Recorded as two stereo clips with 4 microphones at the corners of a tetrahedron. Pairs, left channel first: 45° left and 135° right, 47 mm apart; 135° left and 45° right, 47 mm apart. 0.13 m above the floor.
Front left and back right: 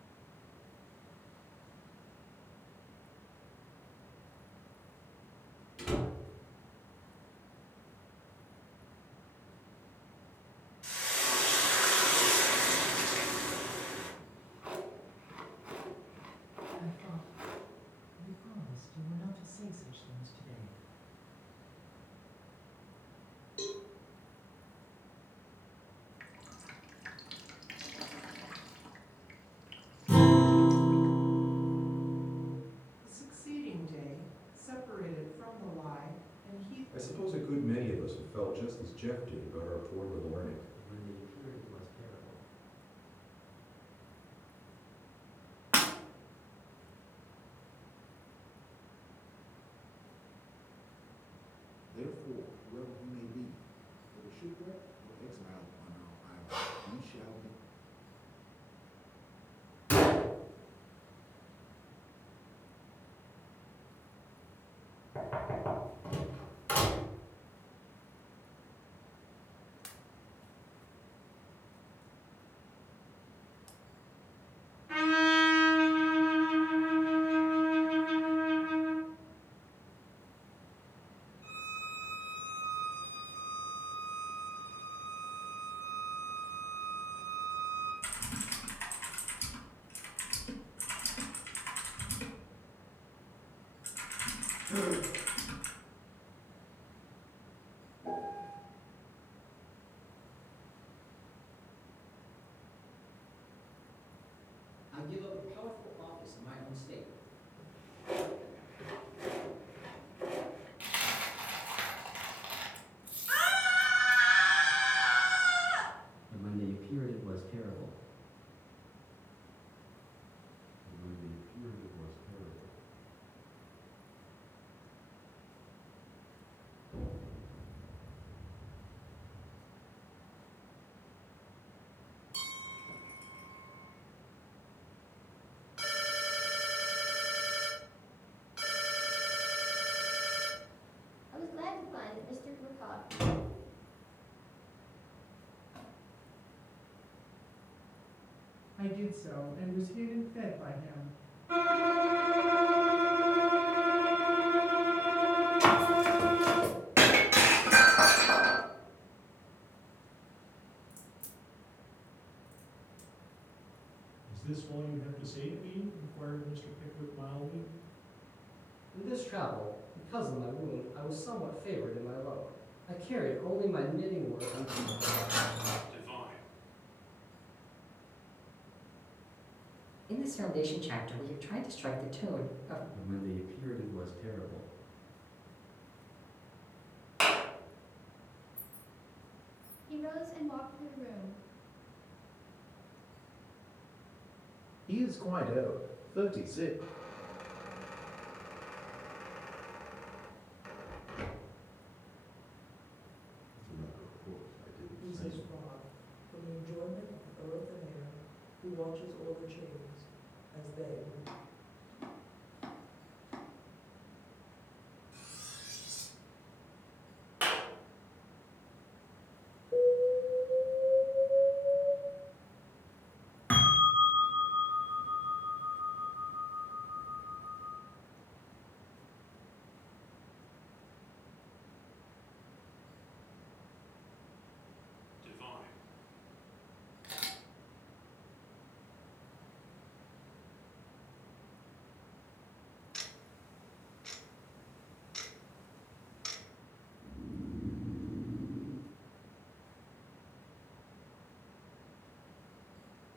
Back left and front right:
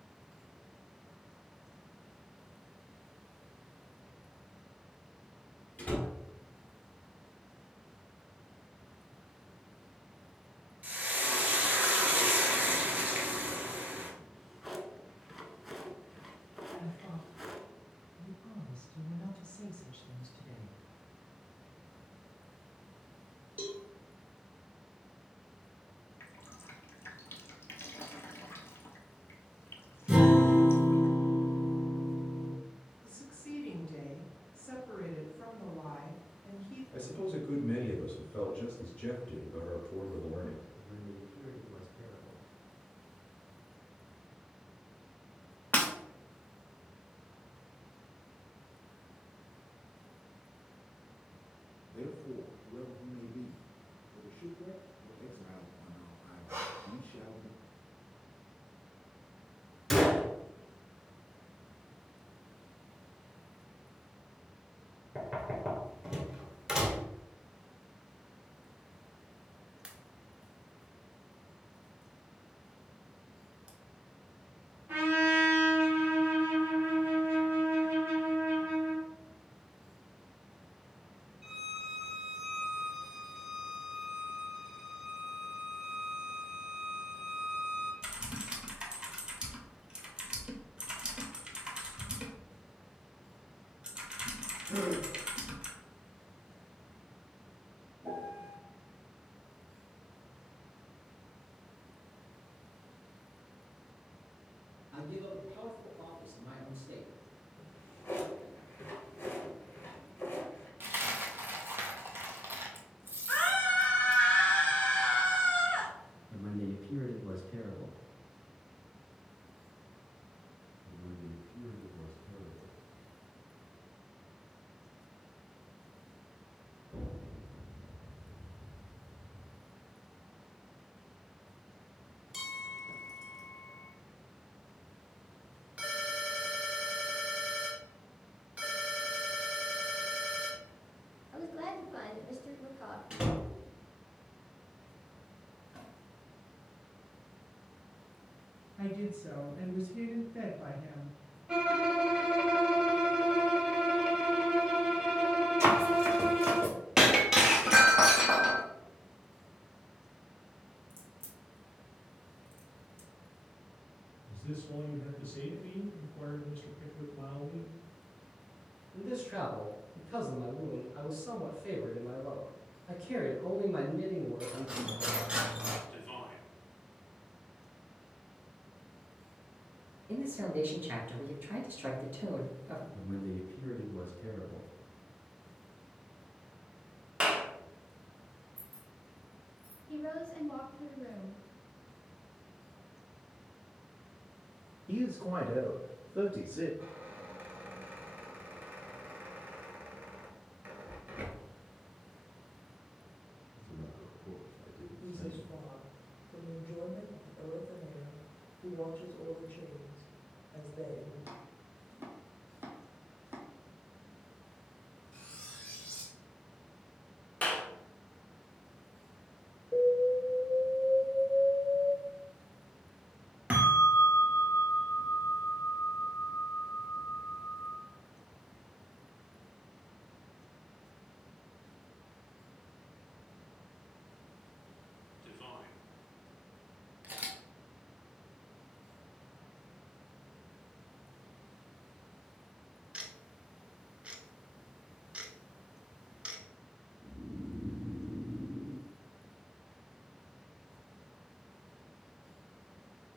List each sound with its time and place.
5.8 s a door slam: 140° left, 1.4 m
10.8 s frying: 15° right, 1.1 m
14.2 s a drawer: 130° right, 0.5 m
16.8 s a woman speaking: 165° right, 2.0 m
23.6 s a cowbell: 5° right, 0.9 m
26.2 s dripping: 150° left, 0.6 m
30.1 s a guitar: 10° left, 1.8 m
33.0 s a woman speaking: 175° right, 2 m
36.9 s a man speaking: 140° left, 1.9 m
40.8 s a man speaking: 5° left, 1.2 m
45.7 s breaking glass: straight behind, 1.2 m
51.9 s a man speaking: 140° left, 1.2 m
56.5 s breathing: 40° right, 0.9 m
59.9 s a gunshot: 50° left, 0.8 m
65.2 s knocking: 25° left, 0.9 m
69.8 s a pop: 20° right, 0.8 m
74.9 s a trumpet: 55° right, 1.8 m
81.4 s a violin: 30° left, 0.8 m
88.0 s typing on a keyboard: 20° left, 0.8 m
94.7 s a gasp: 85° right, 0.9 m
98.0 s a piano: 65° right, 1.3 m
104.9 s a man speaking: 55° right, 1.9 m
107.6 s a drawer: 130° left, 1.3 m
110.8 s a dropped coin: 80° right, 0.8 m
113.3 s a scream: 115° left, 1.8 m
116.3 s a man speaking: 125° right, 1.3 m
120.8 s a man speaking: 160° right, 1.9 m
126.9 s an explosion: 15° right, 1.7 m
132.3 s a bell: 30° left, 0.9 m
135.8 s a ringtone: 70° right, 1.4 m
141.3 s a woman speaking: 25° left, 1.0 m
143.1 s a door slam: 75° right, 1.2 m
145.7 s a splash: 15° left, 1.0 m
148.8 s a woman speaking: 90° right, 1.9 m
151.5 s a violin: 115° right, 0.6 m
155.6 s running footsteps: 50° right, 1.9 m; by 156.7 s 35° right, 1.7 m
157.0 s breaking glass: 120° right, 0.8 m
160.9 s a crack: 65° right, 1.5 m
164.3 s a man speaking: 140° left, 1.9 m
168.9 s a man speaking: 10° left, 1.2 m
174.4 s cutlery clinking: 90° right, 0.9 m
175.9 s a man speaking: 170° left, 1.8 m
180.1 s a man speaking: 40° right, 1.4 m
182.9 s a man speaking: 140° left, 1.6 m
187.2 s a clap: 55° right, 0.9 m
188.6 s keys jangling: 70° right, 1.4 m
189.9 s a woman speaking: 150° left, 1.1 m
194.9 s a man speaking: 65° right, 1.3 m
196.8 s a squeak: 25° right, 0.7 m
203.6 s a man speaking: 145° left, 1.5 m
205.0 s a woman speaking: 140° left, 1.7 m
211.3 s chopping: 15° right, 0.8 m
215.1 s cutlery clinking: 165° right, 1.5 m
217.4 s a clap: 175° right, 1.5 m
219.7 s an alarm: 160° right, 1.1 m
223.5 s a bell: straight ahead, 0.7 m
235.2 s a man speaking: 95° left, 1.0 m
237.0 s a camera shutter: 85° right, 0.8 m
242.9 s ticking: 20° right, 0.5 m
247.0 s snoring: 60° right, 1.1 m